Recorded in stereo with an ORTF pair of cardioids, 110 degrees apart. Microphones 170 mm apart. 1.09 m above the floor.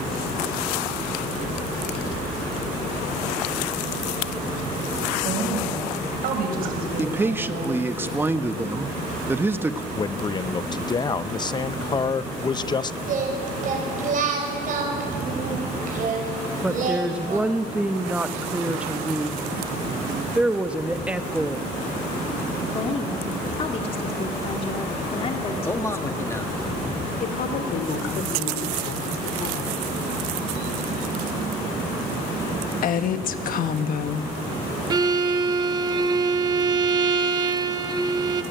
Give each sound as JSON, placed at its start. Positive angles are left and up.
{"t": 5.2, "sound": "a woman speaking", "azimuth_deg": -65, "distance_m": 7.0}
{"t": 7.0, "sound": "a man speaking", "azimuth_deg": -15, "distance_m": 1.2}
{"t": 9.9, "sound": "a man speaking", "azimuth_deg": 25, "distance_m": 0.7}
{"t": 13.1, "sound": "singing", "azimuth_deg": -50, "distance_m": 6.0}
{"t": 16.6, "sound": "a woman speaking", "azimuth_deg": -5, "distance_m": 1.2}
{"t": 22.7, "sound": "a woman speaking", "azimuth_deg": 35, "distance_m": 2.0}
{"t": 25.6, "sound": "a man speaking", "azimuth_deg": 15, "distance_m": 2.5}
{"t": 27.2, "sound": "a woman speaking", "azimuth_deg": 60, "distance_m": 4.0}
{"t": 32.8, "sound": "a woman speaking", "azimuth_deg": 55, "distance_m": 1.5}
{"t": 34.9, "sound": "a violin", "azimuth_deg": -25, "distance_m": 1.6}